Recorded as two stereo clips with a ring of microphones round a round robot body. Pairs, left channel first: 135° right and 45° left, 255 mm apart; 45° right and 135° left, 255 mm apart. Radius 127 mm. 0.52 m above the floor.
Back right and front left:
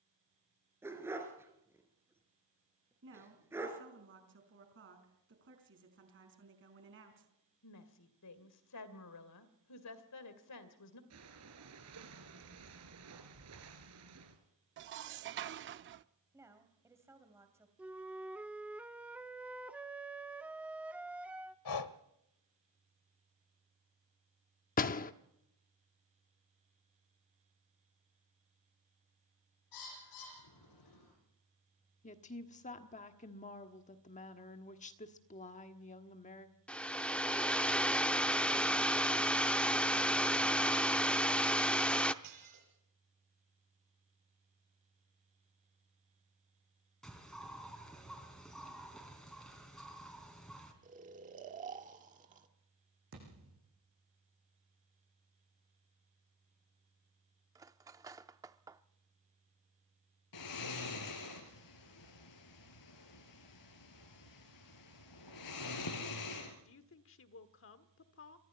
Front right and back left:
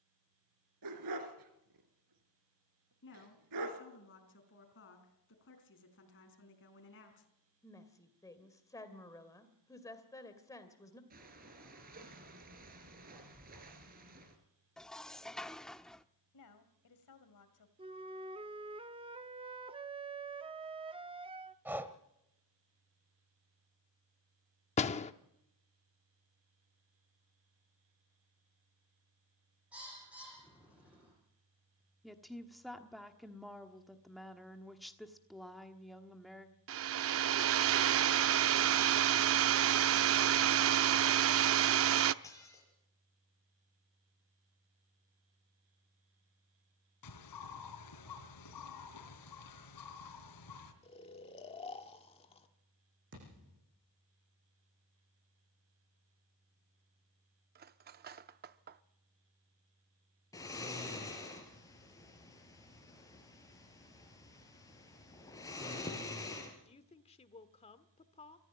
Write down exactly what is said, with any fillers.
No, I seldom log till four o'clock. The clerks use it sometimes when they go in and out. Messy things, said Marilla, whose aesthetic sense was no... No, it is seldom locked till... Yetive sat back and marveled at the manner in which this blithe young American... Do you think she will come, Papa?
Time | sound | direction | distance
0.8 | a dog barking | 125° left | 2.5 m
3.0 | a woman speaking | straight ahead | 4.5 m
7.6 | a woman speaking | 120° right | 2 m
11.1 | breathing | 80° left | 3 m
14.8 | dishes clattering | 40° left | 0.5 m
16.3 | a woman speaking | 35° right | 2.5 m
17.8 | a flute | 120° left | 0.6 m
21.6 | breathing | 140° right | 1.1 m
24.8 | a door slam | 95° right | 0.7 m
29.7 | a bird | 140° right | 10 m
32.0 | a woman speaking | 135° right | 1.3 m
36.7 | a hair dryer | 140° left | 0.6 m
42.2 | dishes clattering | 35° left | 7.5 m
47.0 | a bird | 45° right | 3 m
50.8 | snoring | 10° left | 1.4 m
53.1 | a thud | 90° left | 9.5 m
57.5 | cutlery clinking | 115° left | 0.5 m
60.3 | snoring | 125° right | 3.5 m
66.7 | a woman speaking | 105° right | 1.2 m